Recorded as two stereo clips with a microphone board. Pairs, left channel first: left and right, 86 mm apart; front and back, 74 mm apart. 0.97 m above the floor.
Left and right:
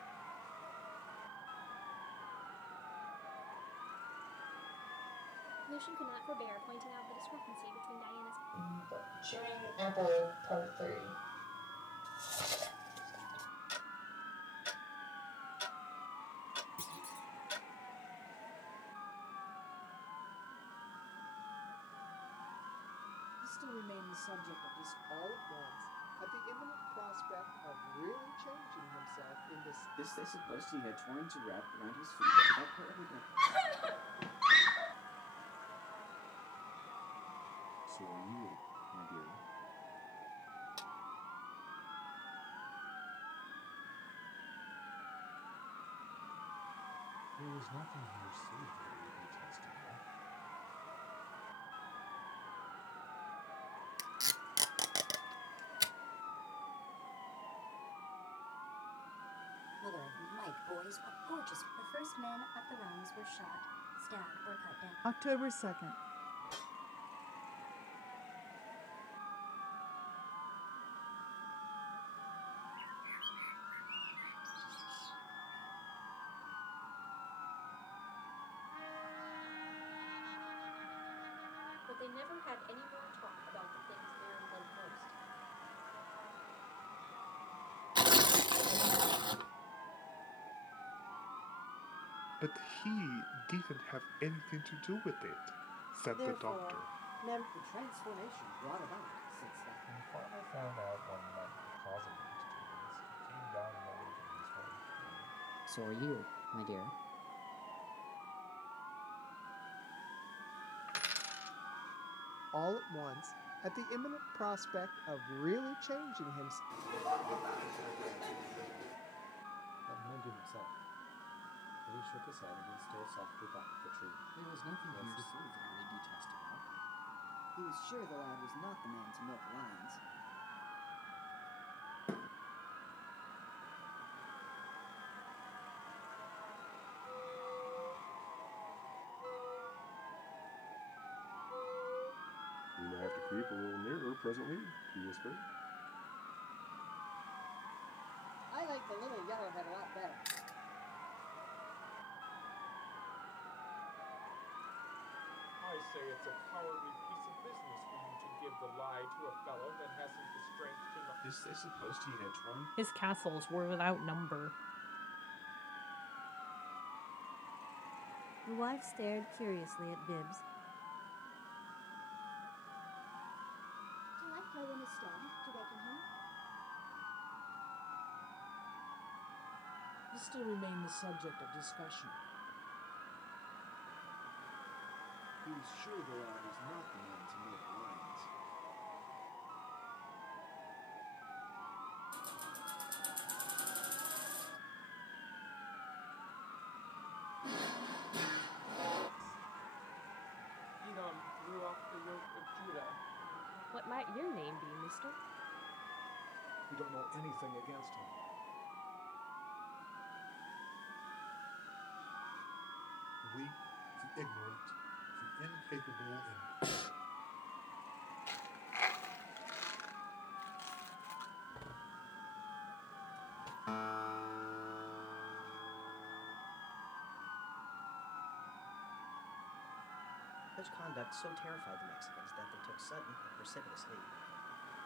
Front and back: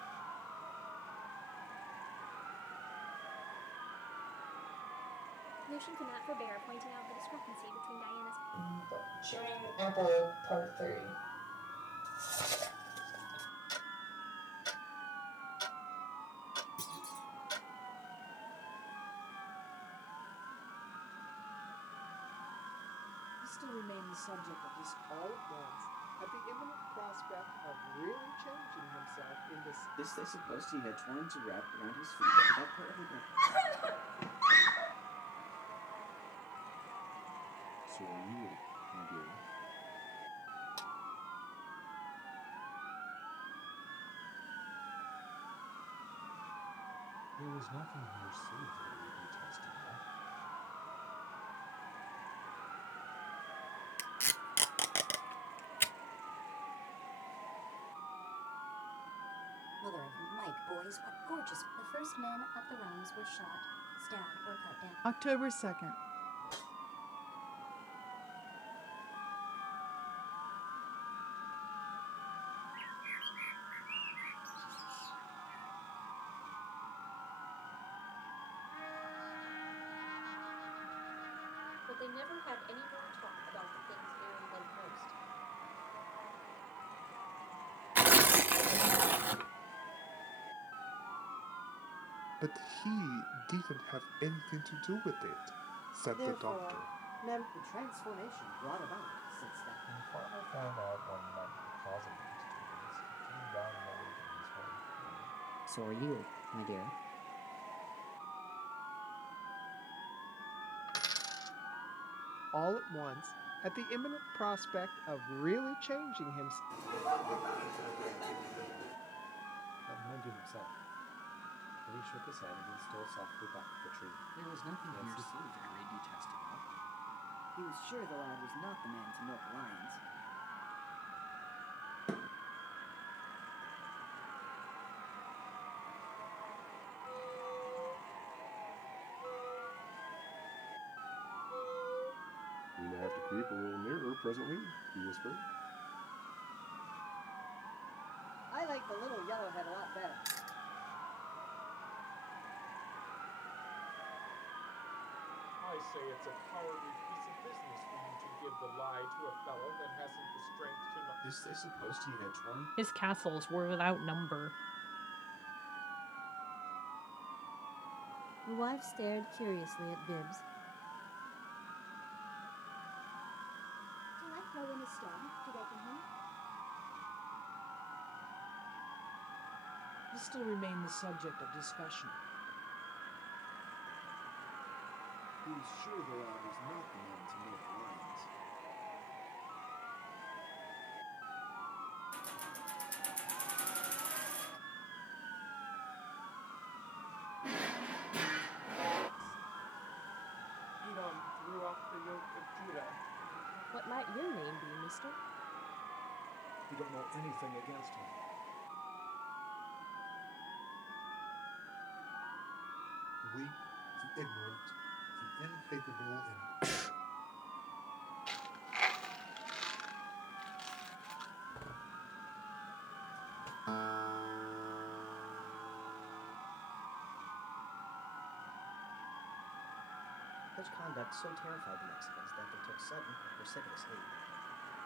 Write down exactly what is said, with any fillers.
Lucian could not forbear pointing out the discrepancy between Diana's... Chewing Apple Part three. You still remain the subject of this all at once, at the imminent prospect of really changing himself in this... This they supposed he had torn to wrap around his feet, but that part of the day. So are you, my dear? There was nothing here so very detestable. Mother of Mike, boys, what gorgeous. The first men up the rungs were shot, stabbed, or cut down. October second. But they never had any more talk about the things Aaron loved most. But he didn't have anything to do with it, said Therefore, the doctor. Ma'am, the transformation brought about since that. When the farmer found out one night the cause of the disturbance, he came down and away from his wife. So are you, my dear. All at once, at the imminent prospect of really changing himself. That man did himself. Then he shook his head and stole softly back to the tree. There was nothing here so very detestable. He was sure the lad was not the man to milk lions. We may have to creep a little nearer presently, he whispered. I like the little yellowhead a lot better. I say it's a cowardly piece of business for you to give the lie to a fellow that hasn't the strength to know. This they supposed he had torn? His castles were without number. The wife stared curiously at Bibbs. Throw in a stone to welcome him. You still remain the subject of discussion. He was sure the lad was not the man to milk lions. Edom threw off the yoke of Judah. What might your name be, mister? You don't know anything against him. Weak, the ignorant, the incapable, and... Such conduct so terrified the Mexicans that they took sudden and precipitous aid.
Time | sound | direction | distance
5.7 | a woman speaking | 60° right | 2.5 m
8.5 | chewing | 40° right | 5.5 m
13.7 | ticking | 25° right | 3 m
16.8 | a clunk | 25° right | 3.5 m
23.4 | a woman speaking | 40° right | 1.8 m
25.1 | a woman speaking | 55° right | 3.5 m
30.0 | a man speaking | 45° right | 1.8 m
32.2 | a scream | 10° right | 0.5 m
37.9 | a man speaking | 45° left | 1.4 m
40.8 | a clap | 50° right | 3 m
47.4 | a man speaking | 35° right | 4.5 m
54.0 | tape being pulled | 55° right | 0.7 m
59.8 | a woman speaking | 50° right | 5 m
61.8 | a woman speaking | 30° right | 4 m
65.0 | a woman speaking | 80° right | 0.7 m
66.4 | a whoosh | 50° right | 5 m
69.1 | a flute | 40° right | 5.5 m
72.7 | a bird | 60° right | 1.1 m
78.7 | a trumpet | 45° right | 1.8 m
81.9 | a woman speaking | 35° right | 3.5 m
88.0 | tearing paper | 115° right | 0.6 m
92.4 | a man speaking | 165° left | 0.8 m
96.1 | a woman speaking | 40° right | 3.5 m
97.5 | a man speaking | 55° right | 1.7 m
99.9 | a man speaking | 40° right | 5.5 m
105.7 | a man speaking | 45° left | 0.7 m
110.9 | a dropped coin | 25° right | 0.8 m
112.5 | a woman speaking | 65° right | 0.5 m
116.7 | laughter | 50° right | 3.5 m
119.9 | a man speaking | 75° right | 1.4 m
124.3 | a man speaking | 100° left | 1.3 m
127.6 | a man speaking | 65° left | 1.0 m
132.1 | a thud | 70° left | 0.9 m
137.1 | a squeak | 20° right | 3 m
142.8 | a man speaking | 150° left | 1.0 m
148.5 | a woman speaking | 60° right | 1.6 m
150.2 | chewing | 165° left | 1.4 m
155.6 | a woman speaking | 30° right | 4 m
161.2 | a man speaking | 25° right | 3 m
162.8 | a woman speaking | 125° right | 0.5 m
168.5 | a woman speaking | 30° left | 0.6 m
174.2 | a woman speaking | 55° right | 1.5 m
180.1 | a woman speaking | 75° right | 1.1 m
185.4 | a man speaking | 10° right | 2 m
192.1 | keys jangling | 75° right | 0.7 m
197.4 | a drawer | 110° right | 0.8 m
199.2 | crumpling | 105° right | 0.9 m
200.8 | a woman speaking | 55° right | 2.5 m
203.7 | a woman speaking | 15° right | 0.5 m
206.7 | a man speaking | 45° right | 5 m
213.2 | a man speaking | 25° right | 2.5 m
216.6 | breathing | 95° left | 0.8 m
218.3 | a dropped coin | 70° left | 0.6 m
221.5 | a door slam | 55° right | 3 m
223.7 | a guitar | 5° right | 1.7 m
230.6 | a man speaking | straight ahead | 1.6 m